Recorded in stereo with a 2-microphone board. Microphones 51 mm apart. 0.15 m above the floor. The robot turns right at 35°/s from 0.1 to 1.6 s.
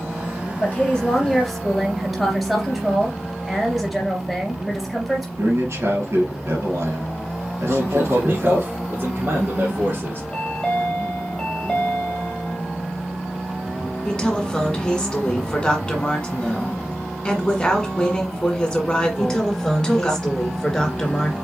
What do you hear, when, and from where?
0.6 s a woman speaking: 145° left, 2.5 m; by 5.3 s straight behind, 2.5 m
5.4 s a man speaking: 60° right (ahead or behind), 3 m
7.7 s a man speaking: 40° right (ahead or behind), 3 m
10.3 s a chime: 15° left (ahead or behind), 1.8 m
14.1 s a woman speaking: 15° left (ahead or behind), 1.7 m
19.2 s a woman speaking: 10° left (ahead or behind), 2.5 m